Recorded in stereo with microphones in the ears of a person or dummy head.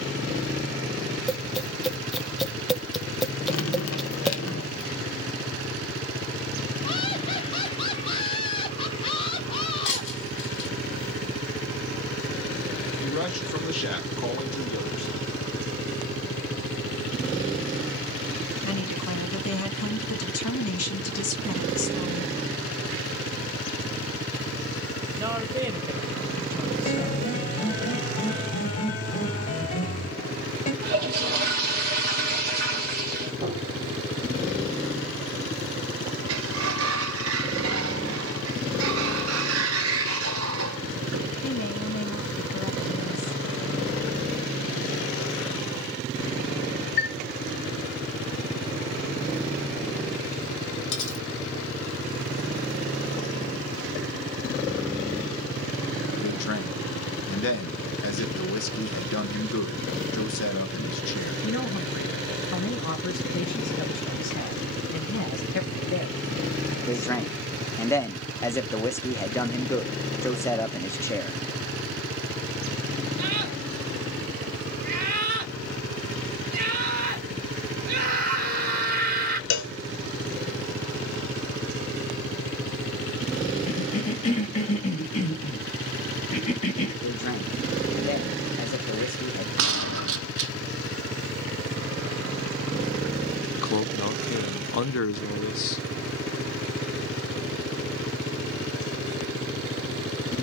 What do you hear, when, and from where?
1.3 s tapping: 5° left (ahead or behind), 0.8 m
3.5 s dripping: 85° left, 1.1 m
6.8 s laughter: 35° left (ahead or behind), 1.6 m
9.8 s breaking glass: 60° left (ahead or behind), 2.5 m
13.0 s a man speaking: 70° left (ahead or behind), 4 m
18.6 s a woman speaking: 80° left, 3 m
25.2 s a woman speaking: 15° right (ahead or behind), 1.0 m
26.8 s a piano: 35° left (ahead or behind), 3.5 m
30.8 s a toilet flushing: 50° right (ahead or behind), 2.5 m
33.4 s tapping: 35° right (ahead or behind), 2.5 m
36.3 s a sliding door: 70° right (ahead or behind), 0.8 m
41.4 s a woman speaking: 80° left, 3 m
47.0 s a chime: 55° left (ahead or behind), 0.6 m
50.9 s cutlery clinking: 65° left (ahead or behind), 2.5 m
56.2 s a man speaking: 75° left (ahead or behind), 1.4 m
61.4 s a man speaking: 70° left (ahead or behind), 1.5 m
66.9 s a man speaking: 15° left (ahead or behind), 0.8 m
73.2 s a scream: 45° right (ahead or behind), 2.5 m
79.5 s a cowbell: 65° left (ahead or behind), 0.7 m
83.7 s a cough: 35° left (ahead or behind), 3 m
87.0 s a man speaking: 65° left (ahead or behind), 1.1 m
89.6 s a gunshot: 70° right (ahead or behind), 0.9 m
93.5 s a man speaking: 70° left (ahead or behind), 0.6 m